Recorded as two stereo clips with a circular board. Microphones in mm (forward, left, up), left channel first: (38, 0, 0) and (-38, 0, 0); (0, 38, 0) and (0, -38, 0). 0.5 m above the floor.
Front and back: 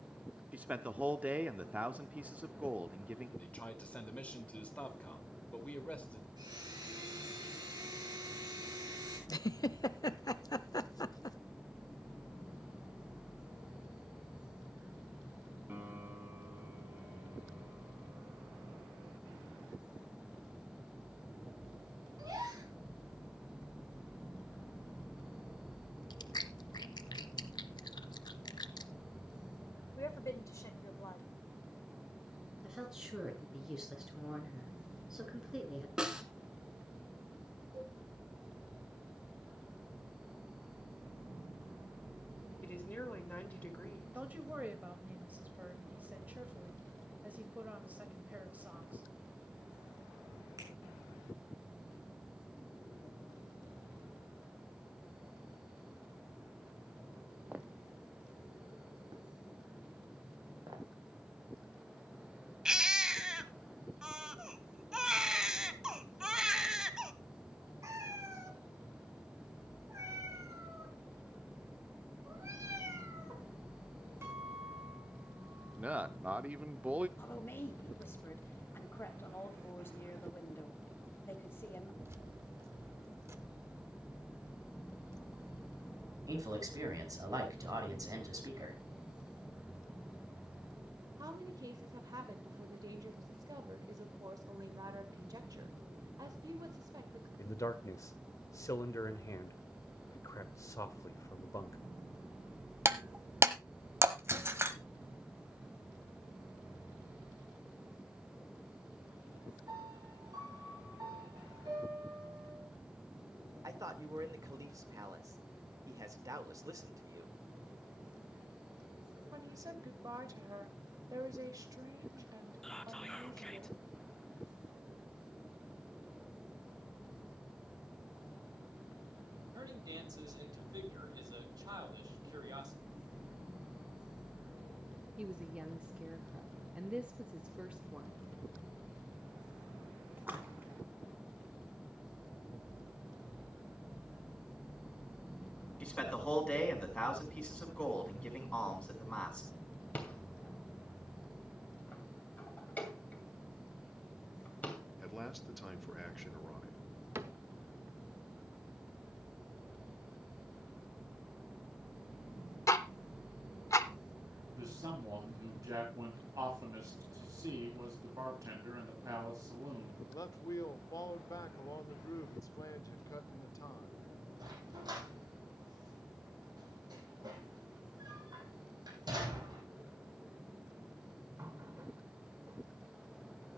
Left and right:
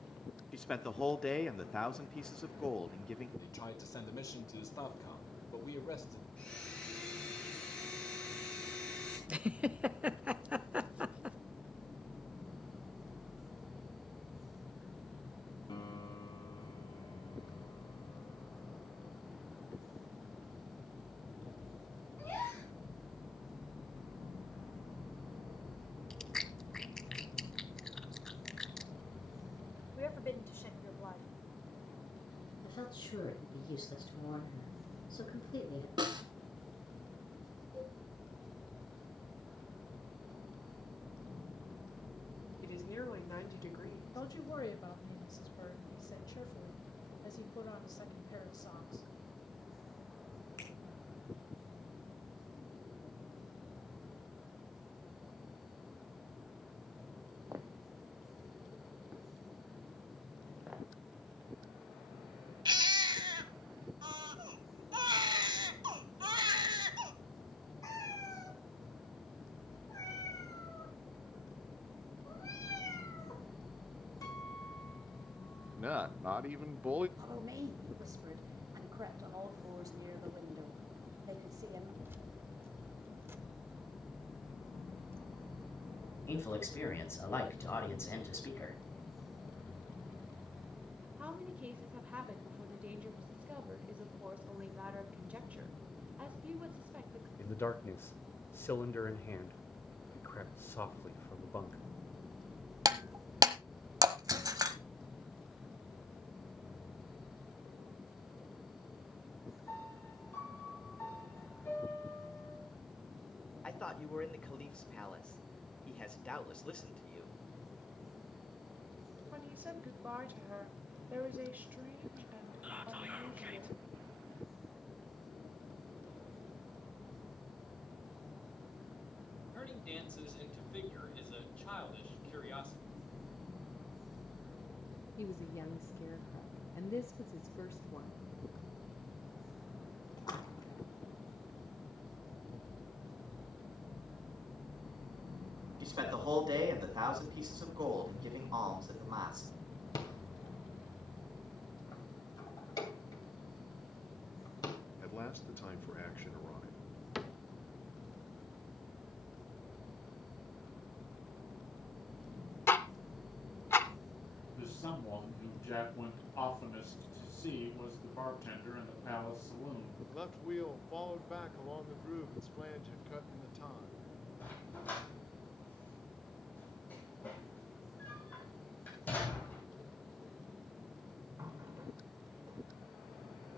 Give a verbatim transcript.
He spent the whole day and the thousand pieces of gold in giving... They tried to send a mission to Stavka, but we arrested We are forbidden to shed your blood. I felt sure it would be useless to warn her, so completely... It is nearly ninety degrees. Don't you worry about me, Missus Bird, he said cheerfully, as he put on a second pair of socks. Not, not even bully. Follow me, he whispered, and crept on all fours near the window. They could see him. Painful experience, alike to audience and to speaker. How many cases have happened before the danger was discovered is, of course, only a matter of conjecture, as few would suspect the... In the darkness, cylinder in hand, he crept softly from the bunk. I thought you were in the Caliph's palace. He has doubtless listened to you. When he said goodbye to her, there was a strange and unusual... Turning dances into figure is a childish curiosity. He was a young scarecrow, and this was his first one. He spent the whole day and the thousand pieces of gold in giving alms at the mosque. At last the time for action arrived. The someone whom Jack went oftenest to see was the bartender in the palace saloon. The left wheel followed back along the groove its flange had cut in the time.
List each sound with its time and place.
0.5 s a man speaking: 160° left, 0.8 m
3.4 s a man speaking: 70° left, 2 m
6.4 s a blender: 165° left, 7.5 m
9.3 s a giggle: 20° right, 0.5 m
15.7 s a piano: 115° left, 2.5 m
22.2 s a gasp: 150° left, 4.5 m
26.1 s chewing: 10° left, 0.7 m
30.0 s a woman speaking: 35° left, 1.9 m
32.6 s a woman speaking: 100° left, 5.5 m
36.0 s a snare drum: 100° right, 1.6 m
37.7 s a cowbell: 160° left, 4.5 m
42.6 s a woman speaking: 65° left, 2.5 m
44.1 s a woman speaking: 115° left, 2.5 m
50.6 s a finger snap: 140° left, 6.5 m
57.5 s footsteps: 115° right, 0.7 m; by 60.9 s 165° right, 2.5 m
62.6 s a baby crying: 100° right, 0.9 m
67.8 s a cat meowing: 130° left, 2 m
74.2 s a guitar: 125° left, 5 m
75.8 s a man speaking: 135° right, 0.7 m
77.2 s a woman speaking: 55° right, 2.5 m
82.0 s keys jangling: 140° right, 0.9 m
86.3 s a man speaking: 145° left, 5 m
91.2 s a woman speaking: 160° right, 1.4 m
97.4 s a man speaking: 35° left, 1.3 m
102.8 s breaking glass: 125° right, 1.0 m
109.7 s a piano: 150° left, 4.5 m
113.6 s a man speaking: 165° left, 1.8 m
119.3 s a woman speaking: 150° right, 2.5 m
122.6 s whispering: 70° right, 0.8 m
129.5 s a man speaking: 165° left, 3.5 m
135.2 s a woman speaking: 115° left, 0.9 m
140.2 s a splash: 115° left, 2.5 m
145.8 s a man speaking: 75° right, 4.5 m
149.9 s a rattle: 70° left, 2.5 m
155.0 s a man speaking: 90° left, 1.3 m
157.2 s a cupboard door: straight behind, 0.7 m
162.7 s ticking: 40° left, 0.8 m
164.5 s a man speaking: 140° left, 3 m
170.1 s a man speaking: 10° left, 1.0 m
174.4 s a dog barking: 155° left, 6 m
181.4 s a running tap: 130° right, 1.1 m